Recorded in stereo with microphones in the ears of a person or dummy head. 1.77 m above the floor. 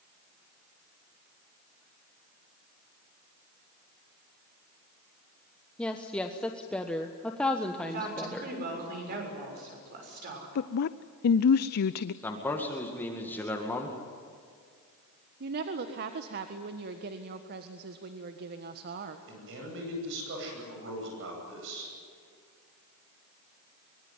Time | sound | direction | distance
5.8 | a woman speaking | 5° left (ahead or behind) | 1.2 m
7.8 | a woman speaking | 50° right (ahead or behind) | 7 m
10.6 | a woman speaking | 60° left (ahead or behind) | 0.6 m
12.2 | a man speaking | 15° left (ahead or behind) | 2 m
15.4 | a woman speaking | 55° right (ahead or behind) | 1.4 m
19.3 | a man speaking | 75° right (ahead or behind) | 10 m